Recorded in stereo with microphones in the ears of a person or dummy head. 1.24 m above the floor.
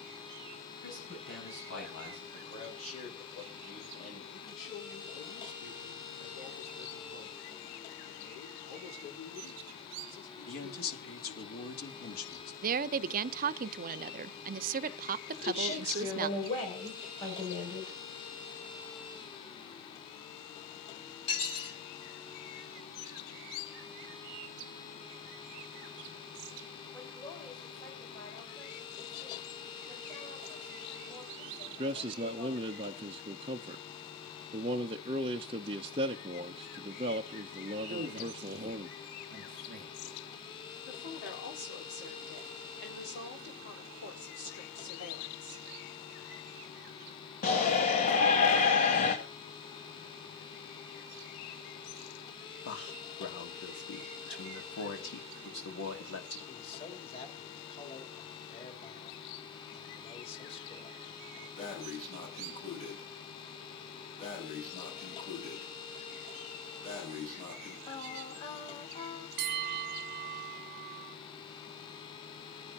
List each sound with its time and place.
0.8 s a man speaking: 55° left (ahead or behind), 6 m; by 2.2 s 65° left (ahead or behind), 6.5 m
2.3 s a man speaking: 35° left (ahead or behind), 4 m
4.3 s a man speaking: 75° left (ahead or behind), 3.5 m
10.5 s a man speaking: 55° left (ahead or behind), 3 m
12.6 s a woman speaking: 50° right (ahead or behind), 0.6 m
15.3 s a woman speaking: 30° left (ahead or behind), 5.5 m
21.3 s dishes clattering: 70° left (ahead or behind), 5.5 m
26.9 s a woman speaking: 15° left (ahead or behind), 5.5 m
31.8 s a man speaking: 30° right (ahead or behind), 0.6 m
37.9 s a man speaking: 45° right (ahead or behind), 2.5 m
40.9 s a woman speaking: 65° left (ahead or behind), 4 m
47.4 s a shout: 45° left (ahead or behind), 1.8 m
52.6 s a man speaking: 65° left (ahead or behind), 2.5 m
56.5 s a man speaking: 30° left (ahead or behind), 3.5 m
61.6 s breathing: 35° left (ahead or behind), 5 m
67.9 s singing: 25° left (ahead or behind), 1.3 m
69.4 s a bell: 55° right (ahead or behind), 0.8 m